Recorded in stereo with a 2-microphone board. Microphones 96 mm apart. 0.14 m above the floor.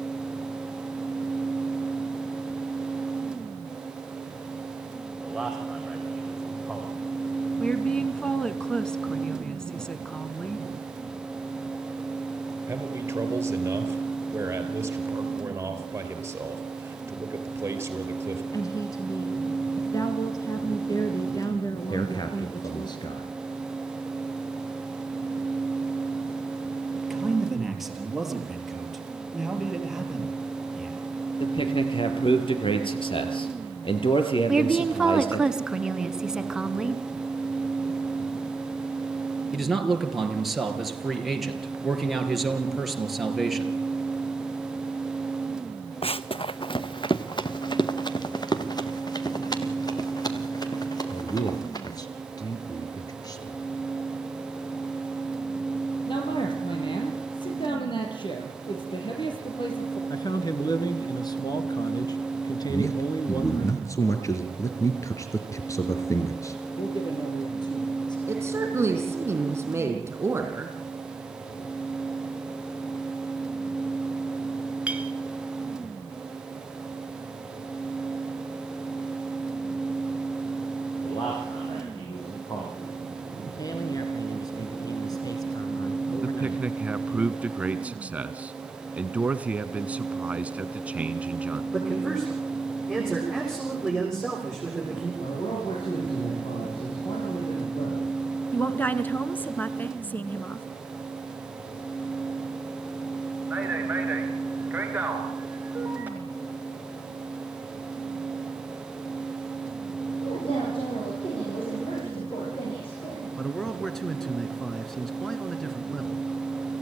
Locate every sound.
5.2 s a man speaking: centre (ahead or behind), 8.5 m
7.6 s a woman speaking: 10° left (ahead or behind), 1.4 m
12.7 s a man speaking: 25° right (ahead or behind), 3.5 m
18.5 s a woman speaking: 35° left (ahead or behind), 1.5 m
21.9 s a man speaking: 50° left (ahead or behind), 2 m
26.9 s a man speaking: 5° right (ahead or behind), 3.5 m
31.4 s a man speaking: 65° left (ahead or behind), 3.5 m
34.5 s a woman speaking: 10° right (ahead or behind), 1.6 m
39.5 s a man speaking: centre (ahead or behind), 3 m
46.0 s running footsteps: 75° left (ahead or behind), 0.6 m; by 52.0 s 40° left (ahead or behind), 4 m
51.1 s a man speaking: 40° left (ahead or behind), 2.5 m
56.1 s a man speaking: 55° left (ahead or behind), 3.5 m
60.1 s a man speaking: 45° left (ahead or behind), 1.8 m
62.7 s a man speaking: 35° left (ahead or behind), 2 m
66.8 s a man speaking: 50° left (ahead or behind), 3 m
68.3 s a woman speaking: 25° right (ahead or behind), 4.5 m
74.9 s a clink: 15° right (ahead or behind), 1.3 m
81.0 s a man speaking: 45° left (ahead or behind), 7.5 m
83.5 s a man speaking: 40° left (ahead or behind), 1.6 m
86.2 s a man speaking: 15° right (ahead or behind), 1.0 m
91.7 s a man speaking: 5° left (ahead or behind), 7.5 m
95.2 s a man speaking: 65° left (ahead or behind), 9 m
98.5 s a woman speaking: 20° left (ahead or behind), 1.3 m
103.5 s a man speaking: 20° right (ahead or behind), 2.5 m
110.2 s a woman speaking: 65° left (ahead or behind), 7.5 m
113.4 s a man speaking: 5° left (ahead or behind), 1.8 m